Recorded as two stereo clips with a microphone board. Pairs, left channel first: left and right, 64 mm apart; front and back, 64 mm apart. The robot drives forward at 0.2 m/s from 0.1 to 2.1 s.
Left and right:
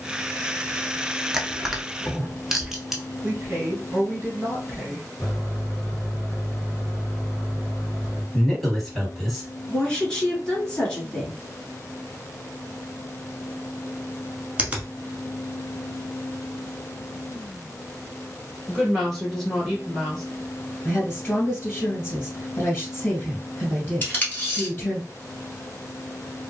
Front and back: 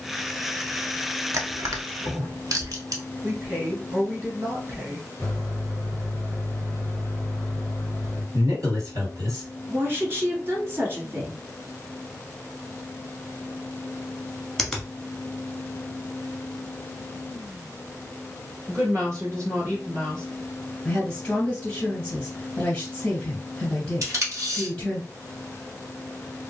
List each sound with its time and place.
1.3 s crushing: 170° right, 0.6 m
3.2 s a woman speaking: 145° right, 2.0 m
5.2 s a microwave: 175° right, 2 m
8.3 s a man speaking: straight behind, 2 m
9.7 s a woman speaking: 155° left, 1.5 m
14.6 s a finger snap: 85° right, 0.8 m
18.7 s a woman speaking: straight behind, 1.8 m
20.9 s a woman speaking: 70° left, 1.2 m
24.0 s tape being pulled: 155° left, 1.5 m